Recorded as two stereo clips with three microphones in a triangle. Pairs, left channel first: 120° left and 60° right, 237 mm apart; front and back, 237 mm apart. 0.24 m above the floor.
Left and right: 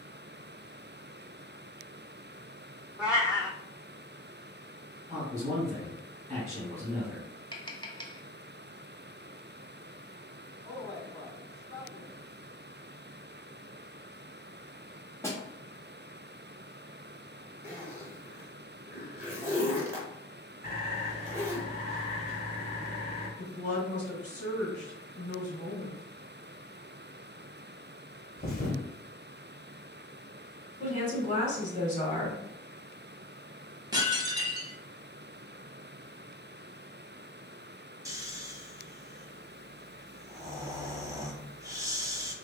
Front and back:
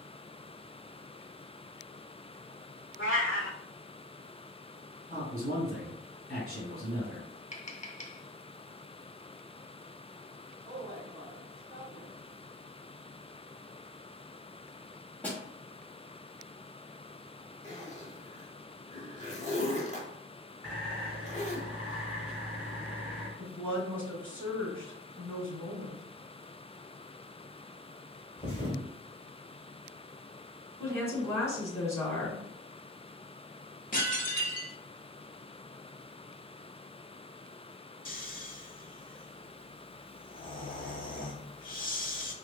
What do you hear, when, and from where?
3.0 s a cat meowing: 25° left, 0.9 m
5.1 s a man speaking: straight ahead, 1.6 m
7.5 s tapping: 50° left, 0.6 m
10.6 s a man speaking: 50° left, 2 m
15.2 s a snare drum: 70° left, 1.3 m
17.6 s a zipper: 10° left, 1.1 m
20.6 s a bird: 70° left, 2 m
23.4 s a woman speaking: 80° left, 2 m
28.4 s a thud: 70° left, 1.7 m
30.8 s a woman speaking: 75° left, 1.8 m
33.9 s dishes clattering: straight ahead, 0.8 m
38.0 s snoring: 10° left, 0.6 m